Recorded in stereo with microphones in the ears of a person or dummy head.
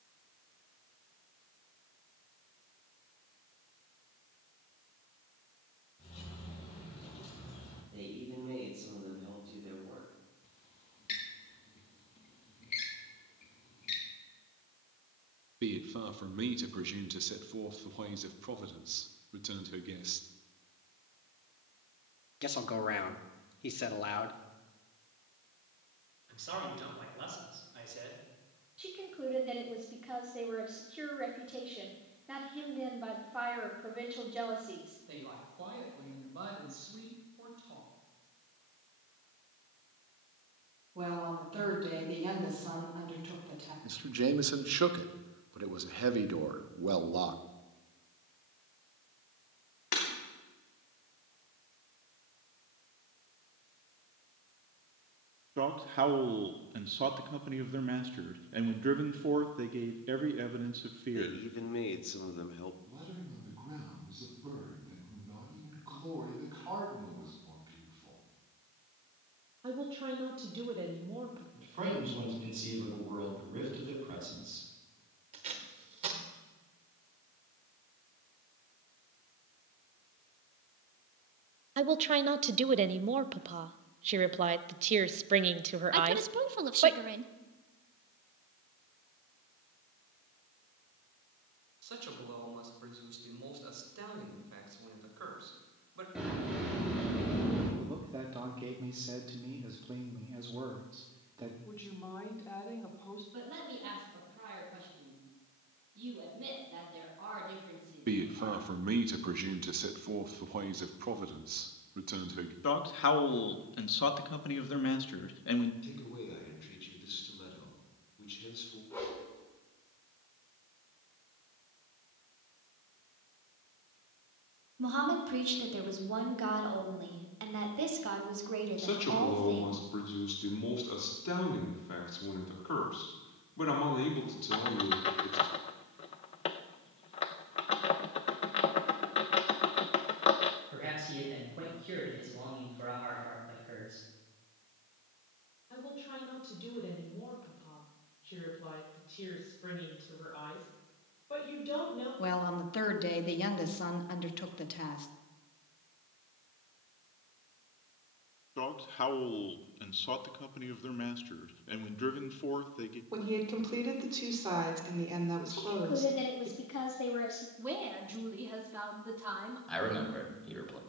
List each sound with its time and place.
6.0 s keys jangling: 30° left (ahead or behind), 6 m
7.9 s a man speaking: 25° right (ahead or behind), 5 m
10.4 s a squeak: 35° left (ahead or behind), 3.5 m
15.6 s a man speaking: 65° right (ahead or behind), 0.8 m
22.4 s a man speaking: 55° left (ahead or behind), 1.0 m
26.3 s a man speaking: 65° right (ahead or behind), 6 m
28.8 s a woman speaking: centre (ahead or behind), 1.6 m
35.1 s a woman speaking: 55° right (ahead or behind), 4.5 m
41.0 s a woman speaking: 25° right (ahead or behind), 6 m
43.8 s a man speaking: 80° right, 1.0 m
49.9 s breaking glass: 55° left (ahead or behind), 3.5 m
55.6 s a man speaking: 35° right (ahead or behind), 0.7 m
61.1 s a man speaking: 65° left (ahead or behind), 1.0 m
62.9 s a man speaking: 15° right (ahead or behind), 7 m
69.6 s a woman speaking: 30° right (ahead or behind), 1.4 m
71.5 s a man speaking: 35° right (ahead or behind), 7.5 m
75.3 s tape being pulled: 40° right (ahead or behind), 1.3 m
81.8 s a woman speaking: 40° right (ahead or behind), 0.5 m
85.9 s a woman speaking: 45° right (ahead or behind), 0.6 m
91.8 s a man speaking: 85° right, 2.5 m
96.2 s a sliding door: centre (ahead or behind), 6.5 m
97.8 s a man speaking: 25° right (ahead or behind), 1.2 m
101.7 s a woman speaking: 20° left (ahead or behind), 1.9 m
103.3 s a man speaking: 70° right (ahead or behind), 5 m
108.1 s a man speaking: 40° right (ahead or behind), 0.9 m
112.6 s a man speaking: 60° left (ahead or behind), 0.9 m
115.8 s a man speaking: 50° left (ahead or behind), 4.5 m
118.9 s a whoosh: 20° left (ahead or behind), 4.5 m
124.8 s a woman speaking: 65° right (ahead or behind), 2.5 m
128.8 s a man speaking: 70° left (ahead or behind), 1.5 m
134.5 s a squeak: 35° left (ahead or behind), 0.5 m
140.7 s a man speaking: 40° right (ahead or behind), 6.5 m
145.7 s a woman speaking: 35° left (ahead or behind), 3.5 m
152.2 s a woman speaking: 45° left (ahead or behind), 1.4 m
158.6 s a man speaking: 35° left (ahead or behind), 0.8 m
163.1 s a woman speaking: 25° right (ahead or behind), 2.5 m
165.5 s a woman speaking: 75° left (ahead or behind), 1.2 m
167.6 s a woman speaking: 15° right (ahead or behind), 1.8 m
169.7 s a man speaking: centre (ahead or behind), 3 m